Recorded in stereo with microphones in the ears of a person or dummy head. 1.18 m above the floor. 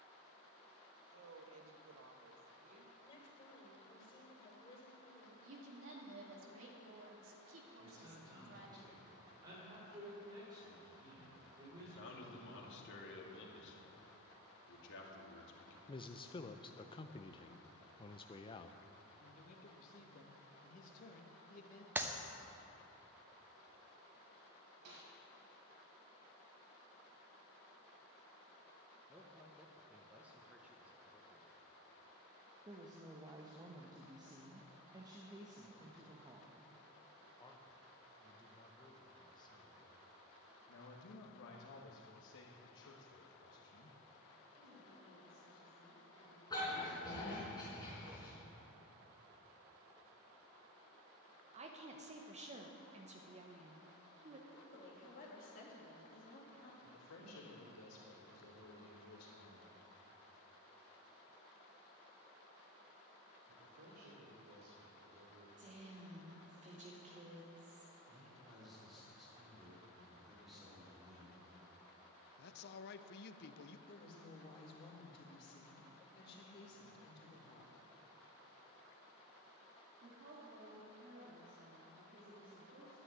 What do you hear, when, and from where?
1.1 s a woman speaking: 65° right (ahead or behind), 1.4 m; by 2.9 s 35° right (ahead or behind), 1.5 m
3.0 s a woman speaking: 30° left (ahead or behind), 3.5 m
5.4 s a woman speaking: 70° right (ahead or behind), 2.5 m
7.8 s a man speaking: 20° right (ahead or behind), 4.5 m
11.8 s a man speaking: 65° left (ahead or behind), 2.5 m
15.9 s a man speaking: 25° left (ahead or behind), 0.5 m
19.2 s a man speaking: 45° left (ahead or behind), 1.2 m
21.9 s a clap: 15° right (ahead or behind), 0.9 m
24.9 s a snare drum: 70° right (ahead or behind), 5 m
29.1 s a man speaking: 5° right (ahead or behind), 1.2 m
32.6 s a woman speaking: 20° right (ahead or behind), 1.0 m
37.4 s a man speaking: 20° left (ahead or behind), 1.4 m
40.7 s a man speaking: 70° left (ahead or behind), 1.4 m
44.5 s a woman speaking: 25° right (ahead or behind), 6 m
46.5 s a dog barking: 20° left (ahead or behind), 4.5 m
51.5 s a woman speaking: 35° right (ahead or behind), 1.1 m
54.5 s a woman speaking: 40° left (ahead or behind), 2 m
56.8 s a man speaking: 75° left (ahead or behind), 3 m
63.5 s a man speaking: 75° right (ahead or behind), 3 m
65.6 s a woman speaking: 40° right (ahead or behind), 2.5 m
68.1 s a man speaking: 5° right (ahead or behind), 3.5 m
72.4 s a man speaking: 55° left (ahead or behind), 0.7 m
73.9 s a woman speaking: 50° left (ahead or behind), 2 m
80.0 s a woman speaking: 50° right (ahead or behind), 2.5 m